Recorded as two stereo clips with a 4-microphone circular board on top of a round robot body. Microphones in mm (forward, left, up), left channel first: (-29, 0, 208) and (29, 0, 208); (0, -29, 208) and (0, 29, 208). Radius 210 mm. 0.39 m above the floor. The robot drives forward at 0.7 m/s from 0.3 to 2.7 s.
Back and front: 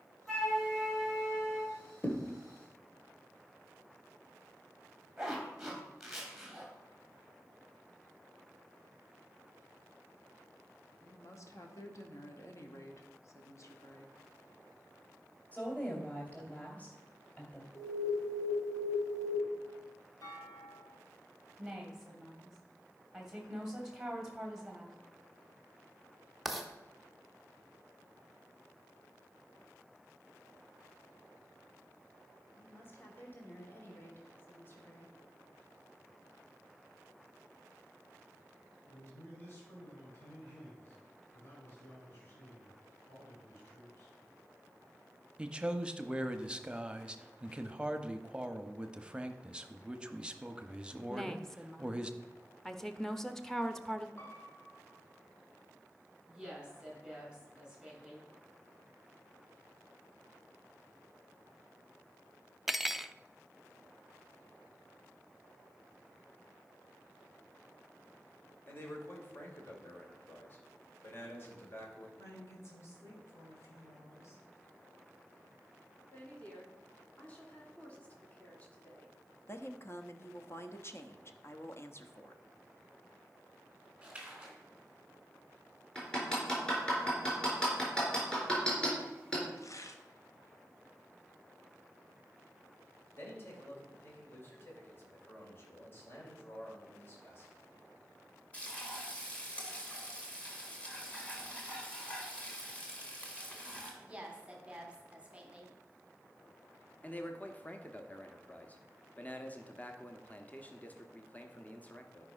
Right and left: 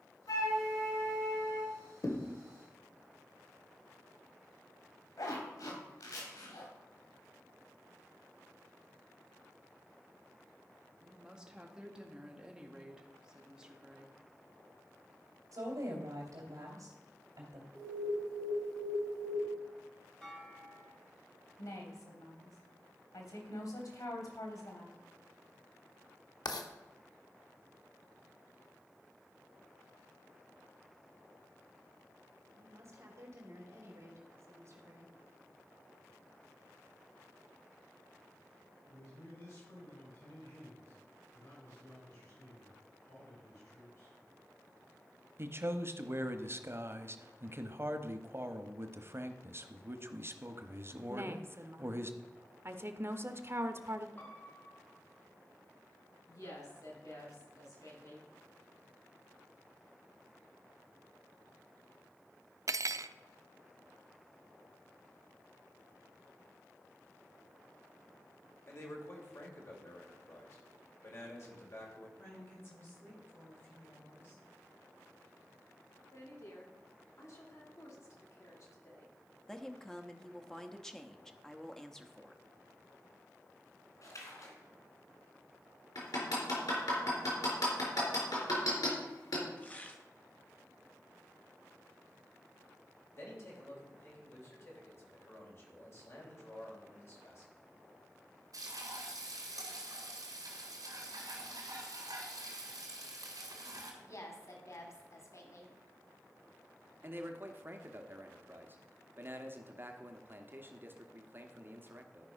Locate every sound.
0.3 s a flute: 90° right, 4.5 m; by 1.7 s 105° right, 4.5 m
2.0 s a thud: 120° right, 1.2 m; by 2.3 s 125° right, 1.3 m
5.2 s a zipper: 85° right, 3.5 m
11.0 s a woman speaking: 170° left, 2.0 m
15.5 s a woman speaking: 115° left, 3 m
17.8 s an alarm: 150° right, 3.5 m
20.2 s a clunk: 170° right, 2.5 m
21.6 s a woman speaking: 85° right, 3 m
26.4 s writing: 85° right, 0.9 m
32.5 s a woman speaking: 130° left, 3 m
38.9 s a man speaking: 125° right, 5.5 m
45.4 s a man speaking: 70° left, 1.1 m
51.1 s a woman speaking: 100° left, 1.1 m
54.2 s a piano: 140° right, 2 m
56.3 s a woman speaking: 80° right, 6 m
62.7 s cutlery clinking: 85° left, 0.5 m
68.7 s a man speaking: 130° right, 3 m
72.2 s a woman speaking: 140° right, 3.5 m
76.1 s a woman speaking: 115° right, 2.5 m
79.5 s a woman speaking: 165° right, 1.2 m
84.0 s a splash: 75° right, 3 m
86.0 s hammering: 100° right, 4 m
89.6 s tearing paper: 150° right, 1.2 m
93.2 s a man speaking: 130° right, 3.5 m
98.5 s frying: 110° left, 2 m
104.0 s a woman speaking: 70° right, 1.8 m
107.0 s a man speaking: 125° left, 1.2 m